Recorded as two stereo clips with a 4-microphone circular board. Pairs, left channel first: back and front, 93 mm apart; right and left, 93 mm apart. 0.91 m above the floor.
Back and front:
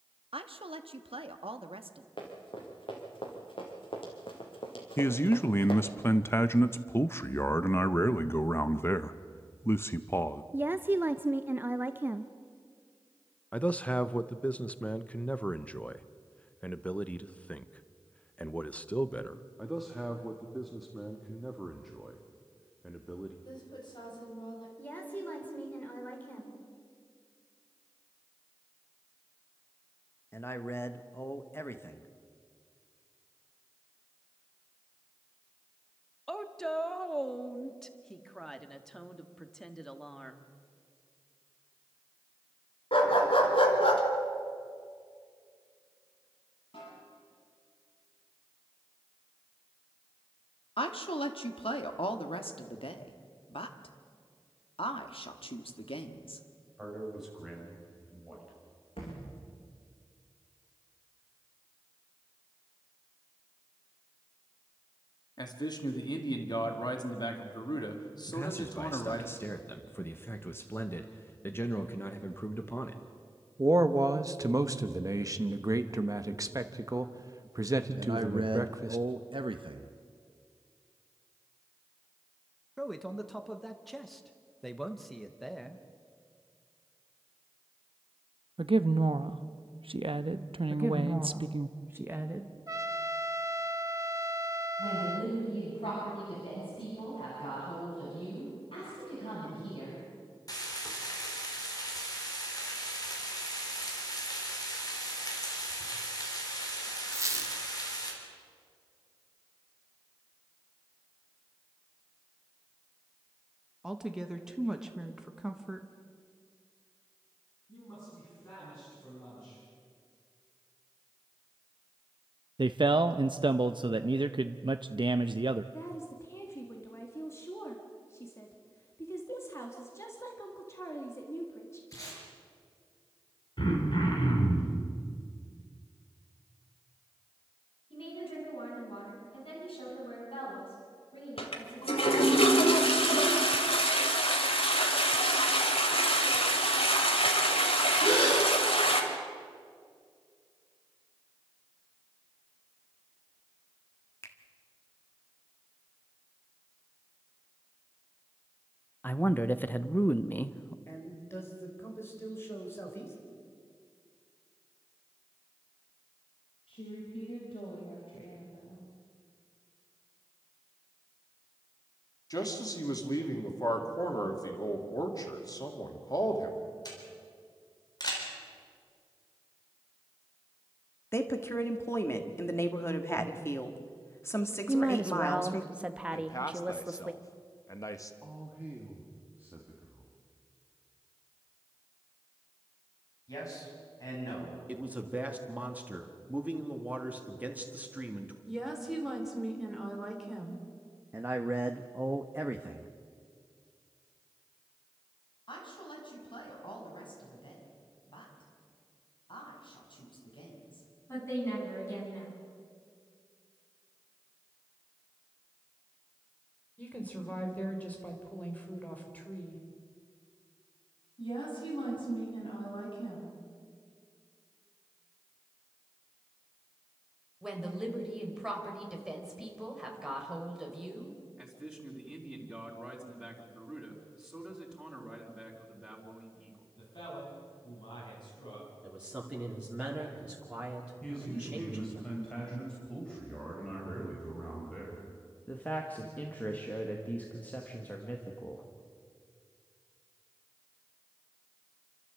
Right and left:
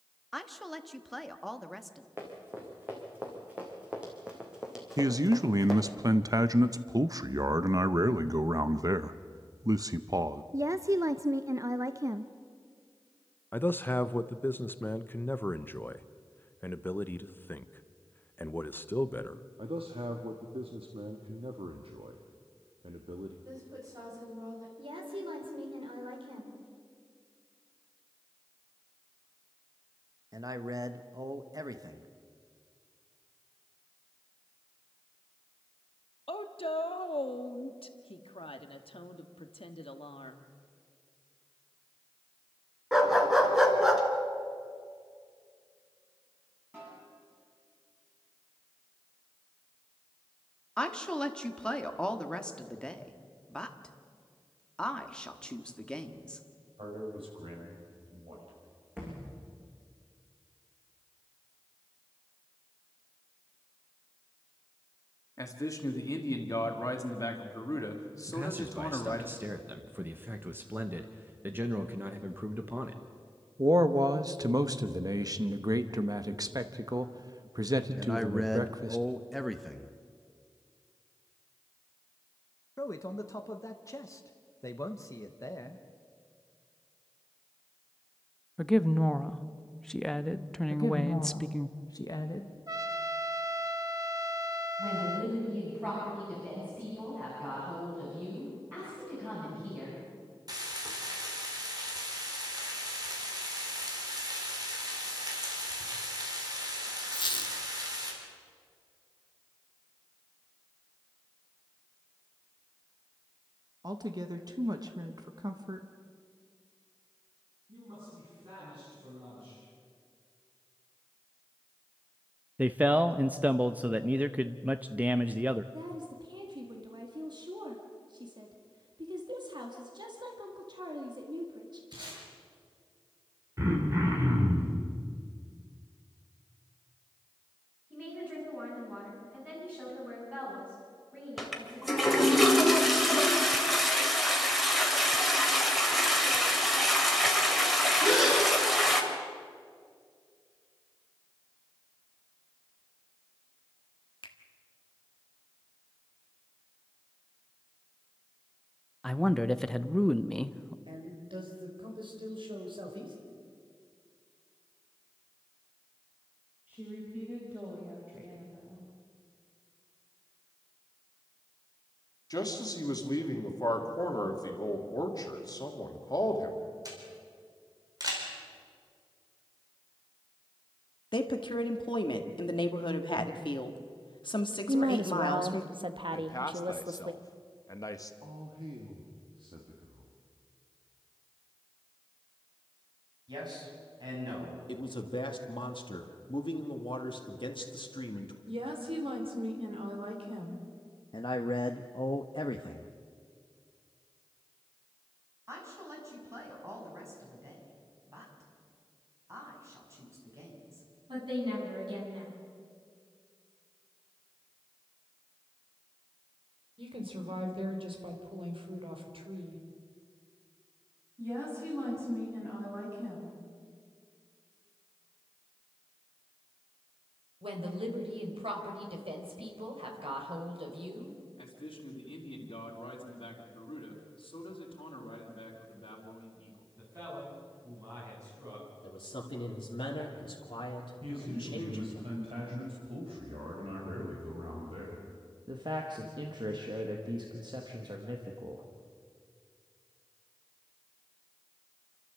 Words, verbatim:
I shall let you play all the rest of it. He is usually in Miss Plantagenet's poultry yard, and I rarely go round there. Lucy paused. Yes, he likes me, and I like him. I thus have what the businessman can never enjoy, an ability to think. And what is still better, I thus have what the businessman can never enjoy, an ability... This puts sauce in walnut. Yes, he likes me, and I like him. And I read, oh, everything. Oh, don't, he cried in a tone of pretended alarm. I shall let you play all the rest of the day, but I shall choose the games. Carter was grinning and white. As Vishnu, the Indian god, rides in the back of Garuda, so does his owner ride to stare at them, for the effect was splendid. The general could not have improved upon it. War was, to most of the nation, a great dramatic spectacle, presented and to I them read, at breakfast. Oh, everything. Throw it on the top of that chest. They won't see it there. Forgive Nora, she added, turning Forgive away Nora. and speaking. She added. When the new property defense people have got hold of you, ask them to come in here. Altogether too much merit for comfort. You must be famished for lunch. They fell and stumbled so that neither could much damage the other. That is the pantry window, I feel sure, she said, because this house is just like Uncle Charlie's at Newbridge. He made her drink the wine and water, and then he showed her where the bell was, ringing it. I wondered if it had ruined me. And does the compass still show southeast? She repeated dully after Annabelle. Just as he was leaving the far corner of the old orchard, someone called him. They procured employment in the neighborhood of Haddonfield, some six you or eight miles well, from... said Patty, she listlessly. And I said, all hail, said the girl. Yes and no. It was a vast monster, moving in the waters against the stream. And yes, he likes me, and I like him. And I read, oh, everything. I shall let you play all the rest of the day, but I shall choose the games. But they never again now. You can survive there just by pulling fruit off a tree. Yes, he likes me, and I like him. When the liberty and property defense people have got hold of you. As Vishnu, the Indian god, rides in the back of Garuda, so does Etana ride in the back of the Babylonian eagle. The fellow whom I had struck. There was something in his manner, his quiet. He is usually in Miss Plantagenet's poultry yard, and I rarely go round there. The facts of interest show that these conceptions are mythical.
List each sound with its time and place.
0.3 s a woman speaking: straight ahead, 1.2 m
2.2 s running footsteps: 155° left, 4.5 m; by 5.9 s 170° right, 2.5 m
5.0 s a man speaking: 125° left, 0.6 m
10.5 s a woman speaking: 55° left, 0.5 m
13.5 s a man speaking: 125° right, 0.6 m
19.6 s a man speaking: 90° left, 1.2 m
23.4 s a woman speaking: 140° left, 6 m
24.8 s a woman speaking: 110° left, 4 m
30.3 s a man speaking: 125° left, 1.0 m
36.3 s a woman speaking: 95° right, 1.3 m
42.9 s a dog barking: 175° left, 2.5 m
46.7 s a snare drum: 160° left, 10 m
50.8 s a woman speaking: 170° right, 1.5 m
56.8 s a man speaking: 85° left, 6 m
59.0 s a thud: 160° left, 8.5 m
65.4 s a man speaking: 140° right, 2 m
68.3 s a man speaking: 135° left, 1.1 m
73.6 s a man speaking: 50° left, 1.0 m
78.0 s a man speaking: straight ahead, 0.8 m
82.8 s a man speaking: 95° right, 1.0 m
88.6 s a woman speaking: 5° right, 0.8 m
90.7 s a woman speaking: 60° right, 1.2 m
92.7 s a trumpet: 50° left, 0.7 m
94.8 s a woman speaking: 155° left, 8 m
100.5 s frying: 135° left, 4 m
107.1 s a squeak: 55° right, 1.3 m
113.8 s a woman speaking: 80° left, 1.2 m
117.7 s a man speaking: 120° left, 9 m
122.6 s a man speaking: 20° left, 0.5 m
125.7 s a woman speaking: 120° left, 1.9 m
131.9 s tape being pulled: 125° left, 6.5 m
133.6 s throat clearing: 150° left, 3.5 m
137.9 s a woman speaking: 160° left, 7 m
141.4 s a toilet flushing: straight behind, 2.5 m
148.0 s a gasp: 170° left, 9 m
154.2 s a finger snap: 120° right, 1.5 m
159.0 s a man speaking: 165° right, 0.6 m
160.9 s a man speaking: 115° left, 4.5 m
166.7 s a woman speaking: 160° left, 4 m
172.3 s a man speaking: 135° right, 2.5 m
176.8 s a camera shutter: 135° left, 4.5 m
181.1 s a woman speaking: 120° right, 1.6 m
184.7 s a woman speaking: 75° left, 1.1 m
186.1 s a man speaking: 135° right, 1.2 m
188.2 s a man speaking: 70° left, 2 m
193.3 s a man speaking: 130° left, 7 m
194.7 s a man speaking: 70° right, 1.9 m
198.5 s a woman speaking: 85° left, 3 m
201.1 s a man speaking: 65° right, 0.9 m
205.5 s a woman speaking: 150° left, 6 m
211.1 s a woman speaking: 120° left, 8.5 m
216.8 s a woman speaking: 105° left, 3 m
221.2 s a woman speaking: 150° left, 8 m
227.4 s a woman speaking: 85° left, 4 m
231.4 s a man speaking: 75° right, 3 m
236.8 s a man speaking: 145° left, 9 m
238.8 s a man speaking: 75° right, 2.5 m
241.0 s a man speaking: 100° left, 4 m
245.5 s a man speaking: 110° left, 1.5 m